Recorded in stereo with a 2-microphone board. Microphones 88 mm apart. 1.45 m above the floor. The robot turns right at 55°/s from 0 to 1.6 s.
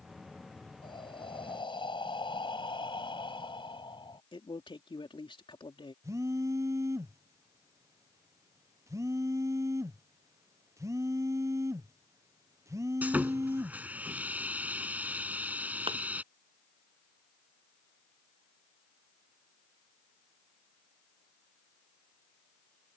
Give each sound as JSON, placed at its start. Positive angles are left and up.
{"t": 0.8, "sound": "breathing", "azimuth_deg": 65}
{"t": 4.3, "sound": "a man speaking", "side_deg": 70}
{"t": 6.0, "sound": "a phone buzzing", "side_deg": -35}
{"t": 13.0, "sound": "sawing", "side_deg": -15}
{"t": 15.9, "sound": "a thud", "side_deg": -80}